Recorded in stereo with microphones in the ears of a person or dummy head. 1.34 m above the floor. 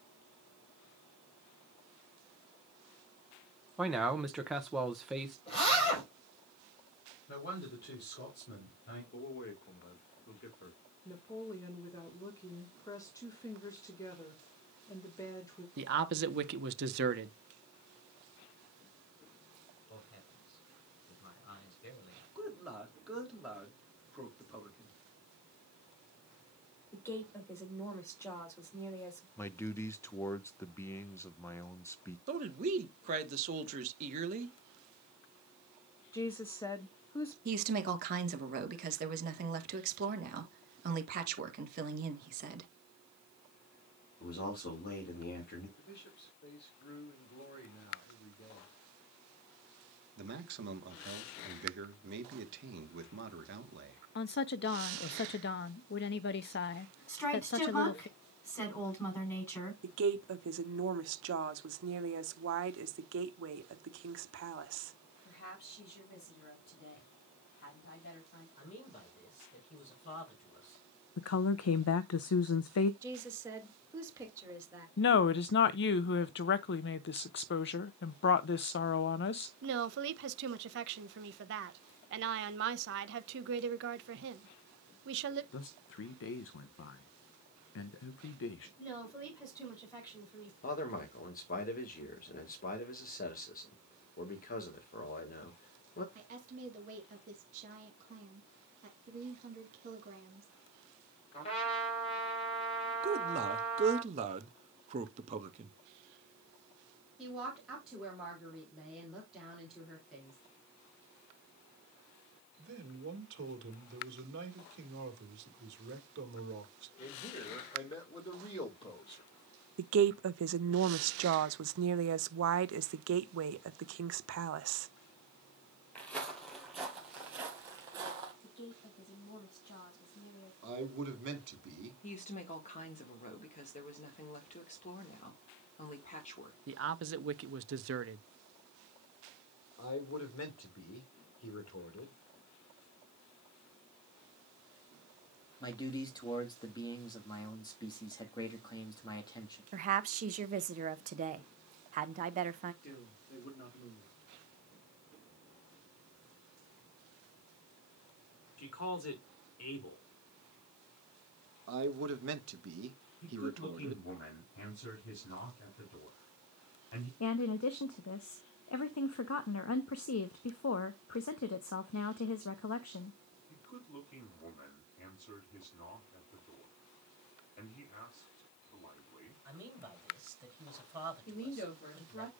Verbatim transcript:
Why now? Mister Caswell's face. No wonder the two Scotsmen, eh? Go away, comrade. We'll get her. Napoleon, without looking, pressed two fingers together, and the badge with... The opposite wicket was deserted. Oh heavens, with my eyes barely... Good lad, good lad, broke the publican. The gape of his enormous jaws was nearly as... My duties towards the beings of my own speech. So did we, cried the soldiers eagerly. Jesus said, who's... He used to make all kinds of a row because there was nothing left to explore now. Only patchwork and filling in, he said. It was also late in the afternoon. The bishop's face grew in glory now every day. The maximum of health and vigor may be attained with moderate outlay. On such a dawn, or such a dawn, would anybody sigh? Striped chipmunk, said Old Mother Nature. The gape of his enormous jaws was nearly as wide as the gateway of the king's palace. Perhaps she's your visitor of today. Hadn't I better find... I mean by this that he was a father to us. The color came back to Susan's face. Jesus said, whose picture is that? No, it is not you who have directly made this exposure and brought this sorrow on us. No, Philippe has too much affection for me for that. And I, on my side, have too great a regard for him. We shall live... Thus three days went by, and every day... No, Philippe has too much affection for me. Father Michael, in spite of his years, and in spite of his asceticism, or because of it, for all I know, what... I estimated the weight of this giant clam at three hundred kilograms. Good lad, good lad, croaked the publican. He walked up to where Marguerite lay and looked down into her face. Then one told him there was a knight of King Arthur's that was wrecked on the rocks. And here I met with a real poser. The gape of his enormous jaws was nearly as wide as the gateway of the king's palace. The gape of his enormous jaws was nearly as... I would have meant to be. He used to make all kinds of a row because there was nothing left to explore now. Only patchwork. The opposite wicket was deserted. I would have meant to be, he retorted. My duties towards the beings of my own species had greater claims to my attention. Perhaps she's your visitor of today. Hadn't I better find... Still, they would not move. She calls it able. I would have meant to be, he retorted. The good-looking woman answered his knock at the door. And, he and in addition to this, everything forgotten or unperceived before presented itself now to his recollection. The good-looking woman answered his knock at the door, and he asked politely, I mean by this that he was a father to us. He leaned over and thrust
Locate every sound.
3.8 s a man speaking: 5° right (ahead or behind), 0.5 m
5.5 s a zipper: 35° left (ahead or behind), 4.5 m
7.3 s a man speaking: 60° left (ahead or behind), 4 m
9.1 s a man speaking: 55° left (ahead or behind), 1.8 m
11.1 s a woman speaking: 20° left (ahead or behind), 1.9 m
15.8 s a man speaking: 55° right (ahead or behind), 1.0 m
19.9 s a man speaking: 60° left (ahead or behind), 5.5 m
22.4 s a man speaking: centre (ahead or behind), 3.5 m
26.9 s a woman speaking: 15° left (ahead or behind), 2.5 m
29.4 s a man speaking: 15° left (ahead or behind), 0.6 m
32.3 s a woman speaking: 40° right (ahead or behind), 1.4 m
36.1 s a woman speaking: 15° left (ahead or behind), 0.8 m
37.5 s a woman speaking: 45° right (ahead or behind), 1.5 m
44.2 s a man speaking: 55° left (ahead or behind), 2.5 m
45.8 s a man speaking: 60° left (ahead or behind), 3 m
50.2 s a man speaking: 50° right (ahead or behind), 1.3 m
54.1 s a woman speaking: 55° left (ahead or behind), 0.5 m
57.1 s a woman speaking: 15° left (ahead or behind), 5 m
59.8 s a woman speaking: 70° right (ahead or behind), 1.1 m
65.2 s a woman speaking: 65° left (ahead or behind), 4.5 m
68.6 s a man speaking: 40° left (ahead or behind), 5.5 m
71.2 s a woman speaking: 80° left, 0.5 m
73.0 s a woman speaking: 10° right (ahead or behind), 2.5 m
75.0 s a woman speaking: 60° left (ahead or behind), 0.6 m
79.6 s a woman speaking: 65° right (ahead or behind), 0.8 m
85.5 s a man speaking: 70° left (ahead or behind), 0.7 m
88.8 s a woman speaking: 20° left (ahead or behind), 3.5 m
90.6 s a man speaking: 45° left (ahead or behind), 1.8 m
96.2 s a woman speaking: 40° right (ahead or behind), 1.6 m
101.3 s a trumpet: 35° left (ahead or behind), 4.5 m
103.0 s a man speaking: 30° right (ahead or behind), 0.7 m
107.2 s a woman speaking: centre (ahead or behind), 3 m
112.6 s a man speaking: 60° right (ahead or behind), 2 m
117.0 s a man speaking: 30° left (ahead or behind), 6 m
119.8 s a woman speaking: 80° right, 0.7 m
126.0 s footsteps: 10° left (ahead or behind), 2 m; by 128.3 s 25° right (ahead or behind), 1.8 m
128.4 s a woman speaking: 60° left (ahead or behind), 5.5 m
130.6 s a man speaking: 60° right (ahead or behind), 3 m
132.0 s a woman speaking: 40° left (ahead or behind), 1.9 m
136.7 s a man speaking: 60° right (ahead or behind), 0.5 m
139.8 s a man speaking: 75° left (ahead or behind), 2 m
145.6 s a man speaking: 25° left (ahead or behind), 1.7 m
149.7 s a woman speaking: 45° right (ahead or behind), 0.6 m
152.8 s a man speaking: 50° left (ahead or behind), 3 m
158.6 s a man speaking: 85° left, 1.7 m
161.7 s a man speaking: 75° right (ahead or behind), 1.0 m
163.2 s a man speaking: 70° left (ahead or behind), 3.5 m
167.2 s a woman speaking: 75° left (ahead or behind), 0.8 m
173.5 s a man speaking: 45° left (ahead or behind), 5 m
179.4 s a man speaking: 10° right (ahead or behind), 3.5 m
181.3 s a woman speaking: 50° left (ahead or behind), 2.5 m